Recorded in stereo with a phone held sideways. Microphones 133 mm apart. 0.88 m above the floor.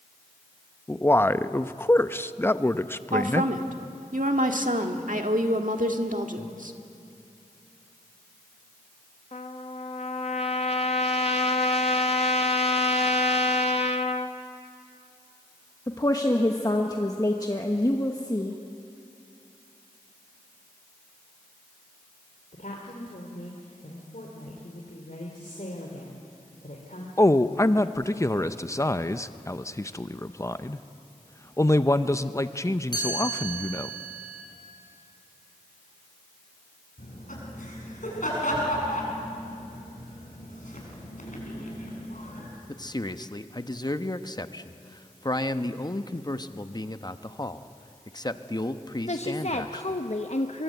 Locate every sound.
0.9 s a man speaking: 20° left (ahead or behind), 0.6 m
3.1 s a woman speaking: 80° right, 1.7 m
9.3 s a trumpet: 50° left (ahead or behind), 1.2 m
15.9 s a woman speaking: 25° left (ahead or behind), 1.1 m
22.5 s a woman speaking: 75° left (ahead or behind), 2.5 m
27.2 s a man speaking: 25° left (ahead or behind), 0.6 m
32.9 s a chime: 35° left (ahead or behind), 7 m
37.0 s laughter: 75° left (ahead or behind), 7 m
42.7 s a man speaking: 30° left (ahead or behind), 0.8 m
49.1 s a woman speaking: 55° left (ahead or behind), 0.9 m